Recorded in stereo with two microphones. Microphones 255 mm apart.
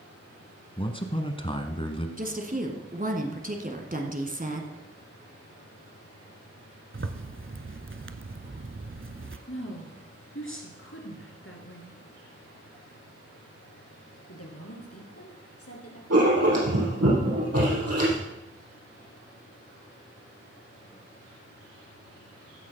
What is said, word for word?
Once upon a time there lived... Just a few. One in particular, Dundee said. No, Lucy couldn't act that way. The wrong people said that...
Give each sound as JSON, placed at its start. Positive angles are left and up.
{"t": 0.8, "sound": "a man speaking", "side_deg": 20, "distance_m": 1.1}
{"t": 2.2, "sound": "a woman speaking", "side_deg": -35, "distance_m": 1.5}
{"t": 6.9, "sound": "a zipper", "side_deg": -50, "distance_m": 0.8}
{"t": 9.5, "sound": "a woman speaking", "side_deg": 55, "distance_m": 2.5}
{"t": 14.3, "sound": "a woman speaking", "side_deg": 70, "distance_m": 3.0}
{"t": 16.1, "sound": "writing", "side_deg": -75, "distance_m": 4.5}